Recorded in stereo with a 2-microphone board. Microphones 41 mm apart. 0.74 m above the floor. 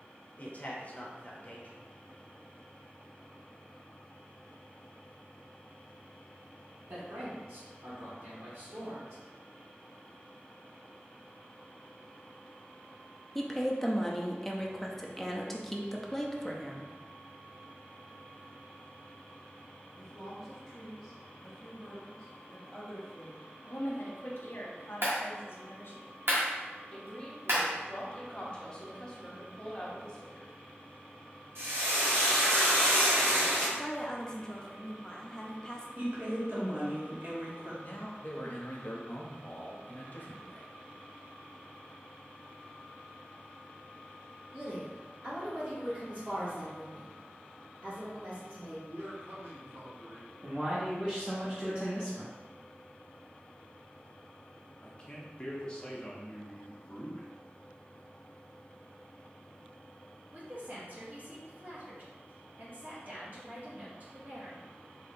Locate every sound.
0.4 s a man speaking: 40° left (ahead or behind), 0.8 m
6.9 s a man speaking: 65° right (ahead or behind), 1.5 m
13.3 s a woman speaking: 5° left (ahead or behind), 0.5 m
19.9 s a woman speaking: 5° left (ahead or behind), 1.3 m
23.6 s a woman speaking: 60° left (ahead or behind), 0.9 m
25.0 s a clap: 65° right (ahead or behind), 1.2 m
26.9 s a woman speaking: 20° left (ahead or behind), 0.8 m
31.6 s frying: 70° right (ahead or behind), 2.0 m
33.8 s a woman speaking: 20° left (ahead or behind), 0.5 m
36.0 s a woman speaking: 50° right (ahead or behind), 1.3 m
37.8 s a man speaking: 45° left (ahead or behind), 0.7 m
44.5 s a woman speaking: 40° right (ahead or behind), 1.6 m
48.9 s a man speaking: 65° right (ahead or behind), 1.4 m
50.4 s a man speaking: 15° right (ahead or behind), 0.7 m
54.8 s a man speaking: 25° left (ahead or behind), 0.9 m
60.3 s a woman speaking: 40° right (ahead or behind), 1.3 m